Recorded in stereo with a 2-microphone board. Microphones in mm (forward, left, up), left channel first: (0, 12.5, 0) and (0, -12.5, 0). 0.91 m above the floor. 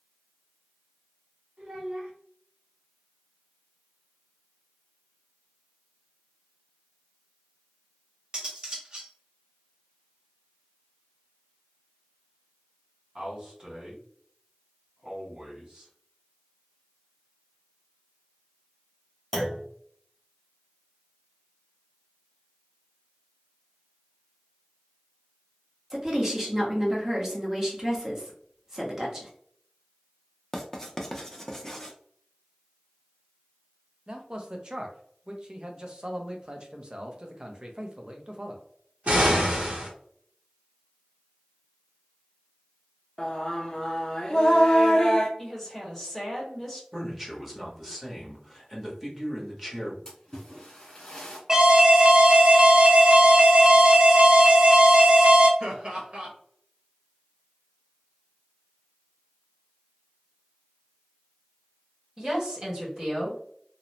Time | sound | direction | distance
1.6 | a child speaking | 40° right (ahead or behind) | 1.4 m
8.3 | cutlery clinking | 35° right (ahead or behind) | 0.8 m
13.2 | a man speaking | 40° right (ahead or behind) | 1.4 m
19.3 | a clunk | 5° left (ahead or behind) | 0.6 m
25.9 | a woman speaking | 20° right (ahead or behind) | 0.9 m
30.5 | writing | 20° left (ahead or behind) | 0.5 m
34.1 | a man speaking | 35° right (ahead or behind) | 0.5 m
39.1 | an explosion | 65° right (ahead or behind) | 0.7 m
43.2 | singing | 30° left (ahead or behind) | 0.6 m
45.4 | a woman speaking | 15° left (ahead or behind) | 1.1 m
46.9 | a man speaking | 10° right (ahead or behind) | 1.0 m
50.1 | a splash | 30° left (ahead or behind) | 1.4 m
51.5 | an alarm | 30° right (ahead or behind) | 0.6 m
55.6 | laughter | 40° right (ahead or behind) | 1.1 m
62.2 | a woman speaking | 30° right (ahead or behind) | 1.6 m